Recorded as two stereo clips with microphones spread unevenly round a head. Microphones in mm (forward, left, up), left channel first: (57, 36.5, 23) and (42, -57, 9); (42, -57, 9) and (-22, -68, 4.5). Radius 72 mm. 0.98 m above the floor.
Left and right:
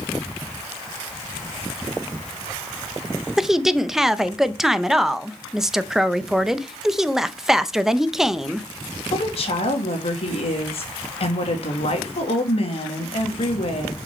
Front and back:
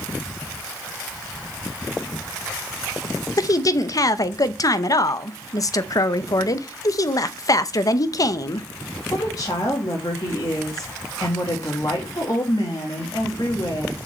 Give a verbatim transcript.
But he didn't have a good time at all, Mister Crow reported, and he left faster than he came. What a child lover he is, and what a delightful old man in every way.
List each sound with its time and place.
3.4 s a woman speaking: 15° right, 0.8 m
9.1 s a woman speaking: 65° left, 1.8 m